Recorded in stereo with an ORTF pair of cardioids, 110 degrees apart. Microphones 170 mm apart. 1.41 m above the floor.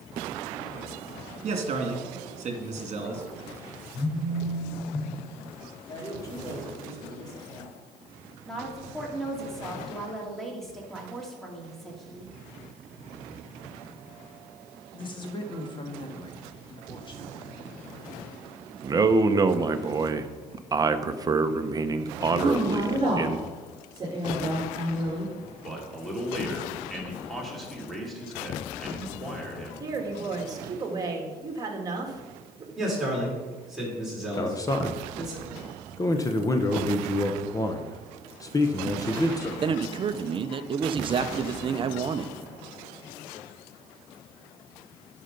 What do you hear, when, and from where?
1.4 s a man speaking: 45° right, 2.5 m
3.9 s a phone buzzing: 55° left, 4.5 m
5.9 s a woman speaking: 25° left, 4 m
8.4 s a woman speaking: straight ahead, 3 m
14.9 s a woman speaking: 30° left, 1.9 m
18.8 s a man speaking: 25° right, 0.8 m
22.4 s a woman speaking: 35° right, 4.5 m
25.6 s a man speaking: straight ahead, 3 m
29.8 s a woman speaking: 25° right, 2.5 m
32.8 s a man speaking: straight ahead, 5 m
34.4 s a man speaking: 20° left, 0.9 m
39.6 s a man speaking: 30° right, 0.6 m